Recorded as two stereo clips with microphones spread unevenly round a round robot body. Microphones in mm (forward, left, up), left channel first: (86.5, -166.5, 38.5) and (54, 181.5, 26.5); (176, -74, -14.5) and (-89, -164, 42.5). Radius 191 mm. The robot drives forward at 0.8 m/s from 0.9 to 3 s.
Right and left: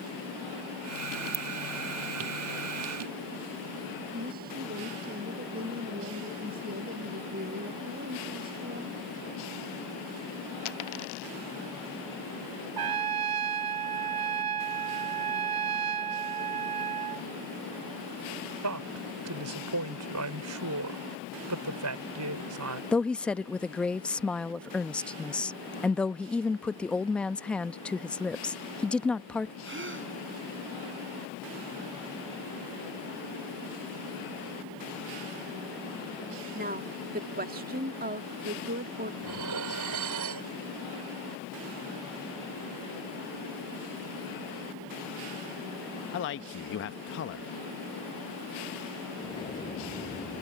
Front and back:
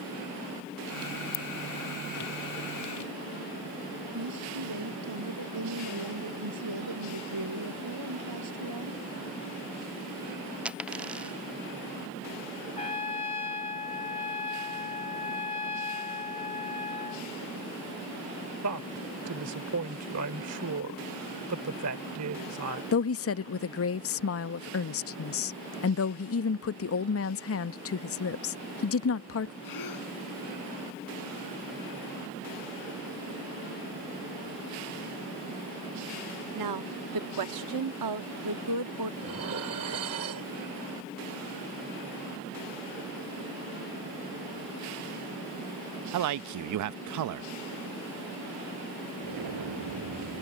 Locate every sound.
1.3 s a ringtone: 35° left; by 1.4 s 40° left
4.1 s a woman speaking: 165° left
10.7 s a dropped coin: 75° right
12.8 s a trumpet: 85° left
18.6 s a woman speaking: 145° left
22.9 s a woman speaking: 5° left
29.6 s a gasp: 40° left
36.5 s a woman speaking: 160° left
39.2 s dishes clattering: 140° left
46.1 s a man speaking: 140° right
49.2 s an explosion: 165° right